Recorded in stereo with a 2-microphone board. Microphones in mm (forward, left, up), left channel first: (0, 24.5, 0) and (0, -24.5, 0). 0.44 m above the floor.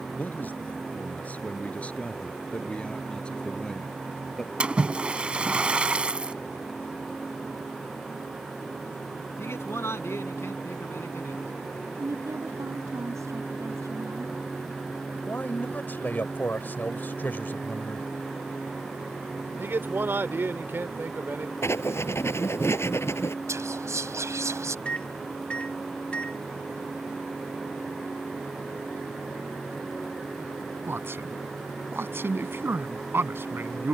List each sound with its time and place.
0.2 s a man speaking: 35° left (ahead or behind); by 4.5 s 10° left (ahead or behind)
4.6 s a splash: 20° right (ahead or behind)
9.4 s a man speaking: 55° left (ahead or behind)
12.0 s a woman speaking: 75° right (ahead or behind)
15.3 s a man speaking: 40° left (ahead or behind)
19.6 s a man speaking: 45° right (ahead or behind)
21.6 s writing: 60° left (ahead or behind)
23.5 s whispering: 70° right (ahead or behind)
24.9 s a microwave: 25° left (ahead or behind)
30.9 s a man speaking: 50° right (ahead or behind)